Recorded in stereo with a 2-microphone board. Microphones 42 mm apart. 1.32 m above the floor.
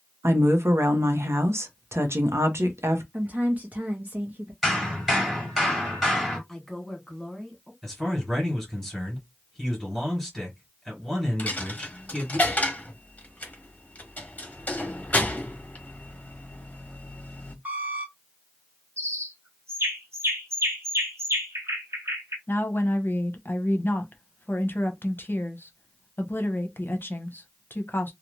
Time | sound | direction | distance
0.2 | a woman speaking | 85° right | 0.5 m
3.1 | a woman speaking | 40° right (ahead or behind) | 0.6 m
4.6 | hammering | 10° right (ahead or behind) | 1.7 m
6.5 | a woman speaking | 5° left (ahead or behind) | 1.3 m
7.8 | a man speaking | centre (ahead or behind) | 1.7 m
11.4 | a dropped coin | 35° left (ahead or behind) | 1.2 m
17.6 | a squeak | 40° right (ahead or behind) | 1.2 m
19.0 | a bird | 75° right (ahead or behind) | 0.7 m
22.5 | a woman speaking | 50° left (ahead or behind) | 0.7 m